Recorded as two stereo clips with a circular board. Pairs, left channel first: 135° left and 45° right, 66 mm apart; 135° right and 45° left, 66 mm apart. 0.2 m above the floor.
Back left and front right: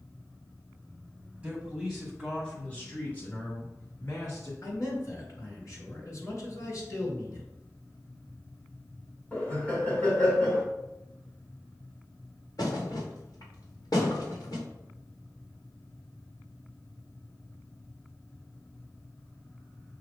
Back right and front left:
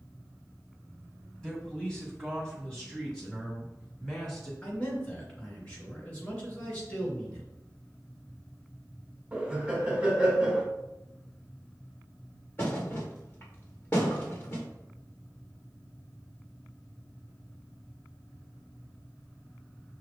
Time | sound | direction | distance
1.4 | a man speaking | 80° right | 1.5 m
4.6 | a man speaking | 160° left | 2.5 m
9.3 | laughter | 105° left | 1.4 m
12.6 | a thud | 165° left | 1.9 m